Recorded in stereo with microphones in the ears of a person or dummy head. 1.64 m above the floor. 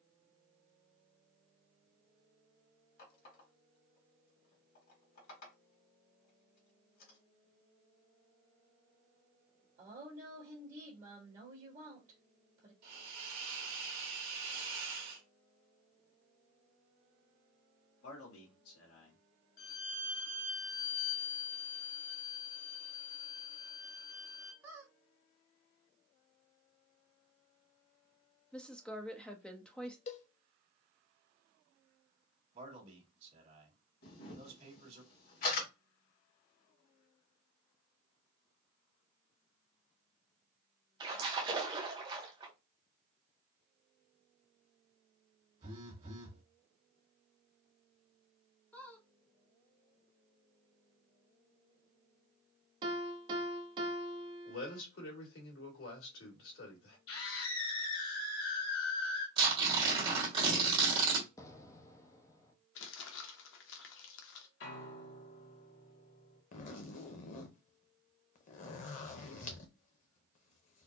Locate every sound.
3.0 s a running tap: 55° left (ahead or behind), 1.8 m
9.8 s a woman speaking: 40° right (ahead or behind), 1.5 m
12.8 s a hiss: 55° right (ahead or behind), 1.5 m
18.0 s a man speaking: 90° left, 1.6 m
19.6 s a violin: 60° left (ahead or behind), 1.9 m
24.6 s a squeak: 15° right (ahead or behind), 1.1 m
28.5 s a woman speaking: 5° left (ahead or behind), 0.7 m
30.1 s a cowbell: 40° left (ahead or behind), 0.7 m
32.5 s a man speaking: 40° right (ahead or behind), 1.9 m
34.0 s a camera shutter: 50° left (ahead or behind), 1.9 m
41.0 s a splash: 25° right (ahead or behind), 0.8 m
45.6 s a phone buzzing: 35° right (ahead or behind), 1.8 m
48.7 s a squeak: 5° left (ahead or behind), 1.0 m
52.8 s a piano: 30° right (ahead or behind), 0.8 m
54.5 s a man speaking: 90° left, 2 m
57.1 s a scream: 85° left, 1.8 m
59.4 s tearing paper: 25° right (ahead or behind), 1.6 m
61.4 s an explosion: 15° left (ahead or behind), 0.6 m
62.8 s crumpling: 80° left, 0.8 m
64.6 s a piano: 70° left (ahead or behind), 1.8 m
66.5 s a zipper: 50° left (ahead or behind), 0.7 m